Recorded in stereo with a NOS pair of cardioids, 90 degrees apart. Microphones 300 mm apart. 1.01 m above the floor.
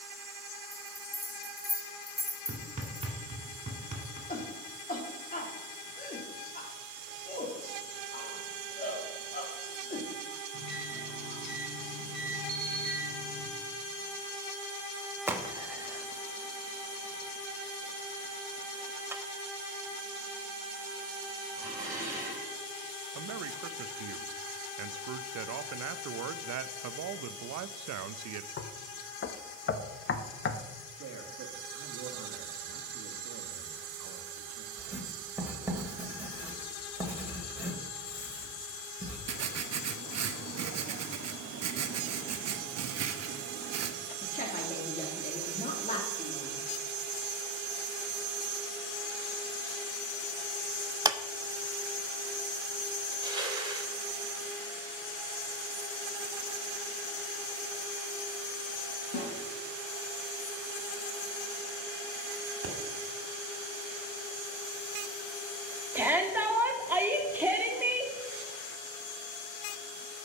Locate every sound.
0.7 s a bell: 10° left, 1.5 m
2.5 s hammering: 25° right, 2.5 m
4.3 s a shout: 30° left, 3 m
10.5 s a microwave: 40° left, 3 m
12.5 s an alarm clock: 30° right, 2.5 m
15.3 s a crack: 5° right, 1.1 m
21.6 s dishes clattering: 10° right, 4 m
23.1 s a man speaking: 65° right, 0.6 m
28.6 s knocking: 40° left, 0.7 m
30.9 s a man speaking: 70° right, 1.5 m
34.8 s writing: 5° right, 2.5 m
39.3 s writing: 55° right, 1.0 m
44.2 s a woman speaking: 25° left, 2.0 m
51.0 s a clap: 15° right, 0.6 m
53.1 s crushing: 15° right, 2.5 m
59.1 s a snare drum: 65° left, 4.5 m
62.6 s a pop: 45° right, 2 m
66.0 s a shout: 5° right, 2 m